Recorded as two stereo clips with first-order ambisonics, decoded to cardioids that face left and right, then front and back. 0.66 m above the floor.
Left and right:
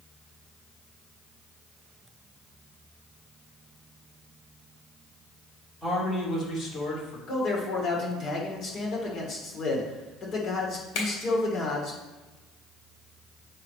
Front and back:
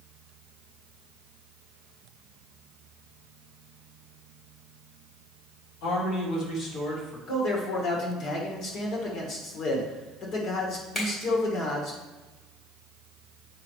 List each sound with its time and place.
5.8 s a man speaking: 15° left, 2.0 m; by 7.2 s 60° left, 2 m
7.3 s a man speaking: 40° left, 2.0 m
10.9 s a finger snap: 70° left, 2 m